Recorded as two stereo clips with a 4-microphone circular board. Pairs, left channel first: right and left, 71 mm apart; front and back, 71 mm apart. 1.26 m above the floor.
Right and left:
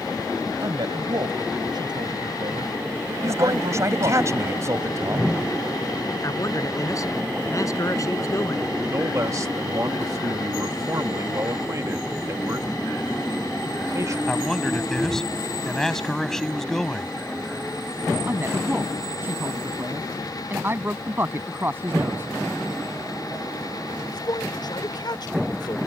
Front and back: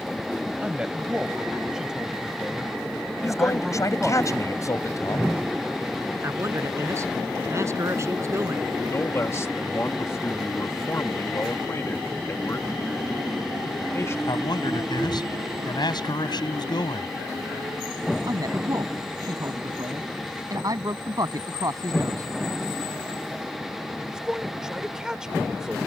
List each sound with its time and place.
0.6 s a man speaking: 105° left; by 4.2 s 85° left
3.2 s a man speaking: 40° left
6.2 s a man speaking: 130° right
8.9 s a man speaking: 50° left
14.3 s a man speaking: 5° right
18.3 s a man speaking: 150° left
24.1 s a man speaking: 100° right